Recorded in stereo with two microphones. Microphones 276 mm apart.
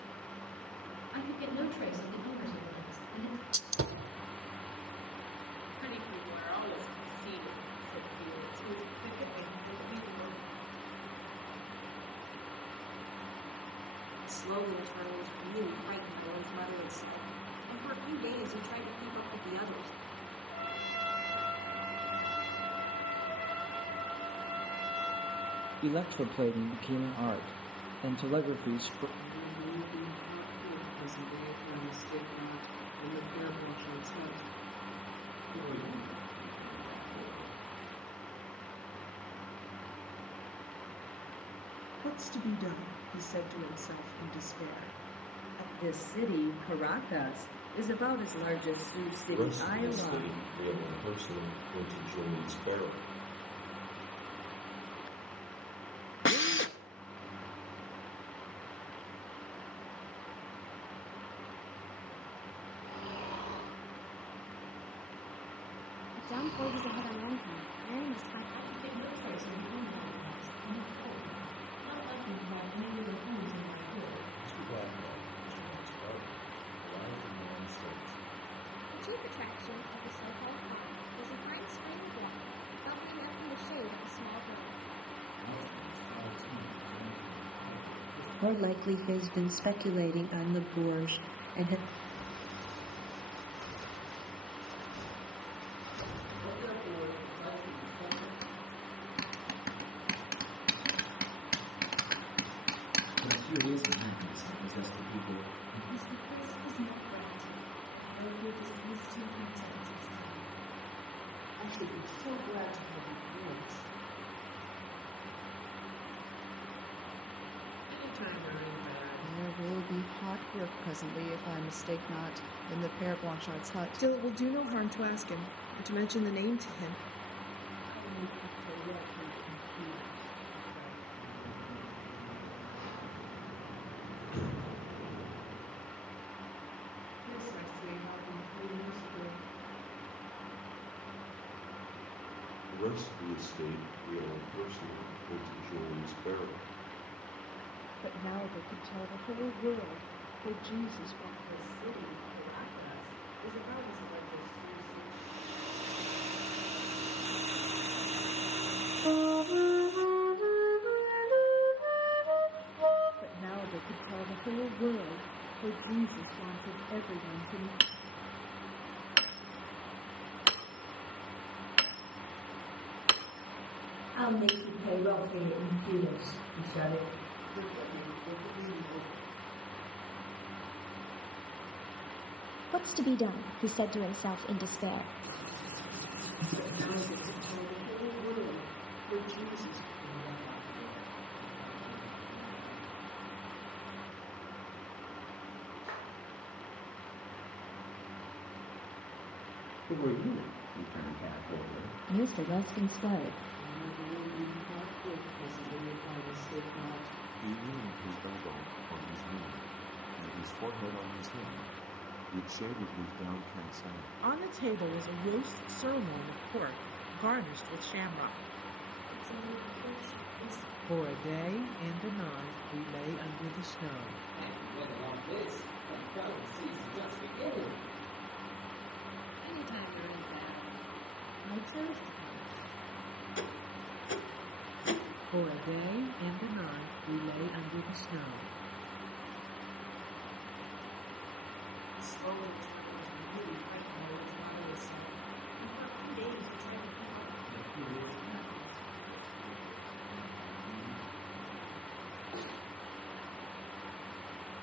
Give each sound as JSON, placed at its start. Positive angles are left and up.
{"t": 1.1, "sound": "a woman speaking", "side_deg": 70, "distance_m": 5.5}
{"t": 3.5, "sound": "a gunshot", "side_deg": -55, "distance_m": 0.6}
{"t": 5.8, "sound": "a woman speaking", "side_deg": 65, "distance_m": 2.5}
{"t": 8.9, "sound": "a man speaking", "side_deg": -60, "distance_m": 4.0}
{"t": 14.2, "sound": "a woman speaking", "side_deg": -65, "distance_m": 1.8}
{"t": 20.5, "sound": "a trumpet", "side_deg": 25, "distance_m": 4.5}
{"t": 25.8, "sound": "a man speaking", "side_deg": -20, "distance_m": 0.5}
{"t": 29.2, "sound": "a woman speaking", "side_deg": 70, "distance_m": 1.7}
{"t": 35.5, "sound": "a man speaking", "side_deg": -25, "distance_m": 6.5}
{"t": 42.0, "sound": "a woman speaking", "side_deg": 50, "distance_m": 1.2}
{"t": 45.7, "sound": "a woman speaking", "side_deg": 40, "distance_m": 1.1}
{"t": 49.3, "sound": "a man speaking", "side_deg": -25, "distance_m": 2.0}
{"t": 56.2, "sound": "a drill", "side_deg": 45, "distance_m": 0.6}
{"t": 62.8, "sound": "snoring", "side_deg": 20, "distance_m": 8.5}
{"t": 66.2, "sound": "a woman speaking", "side_deg": 10, "distance_m": 0.7}
{"t": 68.5, "sound": "a woman speaking", "side_deg": -25, "distance_m": 4.5}
{"t": 74.4, "sound": "a man speaking", "side_deg": 25, "distance_m": 3.0}
{"t": 78.9, "sound": "a woman speaking", "side_deg": 35, "distance_m": 1.0}
{"t": 85.4, "sound": "a man speaking", "side_deg": 35, "distance_m": 5.5}
{"t": 88.4, "sound": "a woman speaking", "side_deg": -30, "distance_m": 0.9}
{"t": 91.9, "sound": "crumpling", "side_deg": 85, "distance_m": 9.0}
{"t": 96.4, "sound": "a man speaking", "side_deg": -35, "distance_m": 8.0}
{"t": 98.1, "sound": "tapping", "side_deg": -35, "distance_m": 1.1}
{"t": 103.2, "sound": "a man speaking", "side_deg": 75, "distance_m": 4.0}
{"t": 105.9, "sound": "a woman speaking", "side_deg": 55, "distance_m": 5.0}
{"t": 111.6, "sound": "a woman speaking", "side_deg": -15, "distance_m": 2.5}
{"t": 117.9, "sound": "a woman speaking", "side_deg": 65, "distance_m": 3.0}
{"t": 119.2, "sound": "a woman speaking", "side_deg": 0, "distance_m": 0.6}
{"t": 124.0, "sound": "a woman speaking", "side_deg": 40, "distance_m": 0.5}
{"t": 127.9, "sound": "a woman speaking", "side_deg": 45, "distance_m": 4.0}
{"t": 131.2, "sound": "a sliding door", "side_deg": 75, "distance_m": 5.5}
{"t": 137.3, "sound": "a woman speaking", "side_deg": 30, "distance_m": 5.0}
{"t": 142.7, "sound": "a man speaking", "side_deg": 30, "distance_m": 2.5}
{"t": 148.0, "sound": "a woman speaking", "side_deg": 15, "distance_m": 0.7}
{"t": 151.4, "sound": "a woman speaking", "side_deg": -70, "distance_m": 3.0}
{"t": 155.1, "sound": "a hair dryer", "side_deg": -25, "distance_m": 1.2}
{"t": 159.1, "sound": "a flute", "side_deg": -20, "distance_m": 0.8}
{"t": 163.2, "sound": "a woman speaking", "side_deg": 10, "distance_m": 0.7}
{"t": 167.8, "sound": "hammering", "side_deg": -65, "distance_m": 0.9}
{"t": 174.1, "sound": "a woman speaking", "side_deg": 60, "distance_m": 6.5}
{"t": 177.4, "sound": "a man speaking", "side_deg": -15, "distance_m": 8.5}
{"t": 182.7, "sound": "a woman speaking", "side_deg": 15, "distance_m": 0.7}
{"t": 185.2, "sound": "scissors", "side_deg": -80, "distance_m": 2.5}
{"t": 186.6, "sound": "a woman speaking", "side_deg": 85, "distance_m": 8.0}
{"t": 190.0, "sound": "a man speaking", "side_deg": -15, "distance_m": 9.5}
{"t": 195.8, "sound": "a clap", "side_deg": -10, "distance_m": 9.5}
{"t": 199.9, "sound": "a man speaking", "side_deg": 35, "distance_m": 1.8}
{"t": 202.1, "sound": "a woman speaking", "side_deg": 15, "distance_m": 0.8}
{"t": 203.6, "sound": "a woman speaking", "side_deg": 0, "distance_m": 2.0}
{"t": 207.4, "sound": "a man speaking", "side_deg": -10, "distance_m": 0.9}
{"t": 214.2, "sound": "a woman speaking", "side_deg": -45, "distance_m": 0.6}
{"t": 219.1, "sound": "a woman speaking", "side_deg": -75, "distance_m": 3.0}
{"t": 220.9, "sound": "a woman speaking", "side_deg": 0, "distance_m": 0.7}
{"t": 224.3, "sound": "a man speaking", "side_deg": 5, "distance_m": 9.5}
{"t": 229.4, "sound": "a woman speaking", "side_deg": 60, "distance_m": 1.3}
{"t": 231.4, "sound": "a woman speaking", "side_deg": 15, "distance_m": 1.2}
{"t": 233.4, "sound": "a whoosh", "side_deg": 45, "distance_m": 0.9}
{"t": 235.3, "sound": "a woman speaking", "side_deg": -55, "distance_m": 0.7}
{"t": 242.0, "sound": "a woman speaking", "side_deg": 75, "distance_m": 2.5}
{"t": 247.5, "sound": "a man speaking", "side_deg": 5, "distance_m": 5.5}
{"t": 252.3, "sound": "a snare drum", "side_deg": -15, "distance_m": 6.0}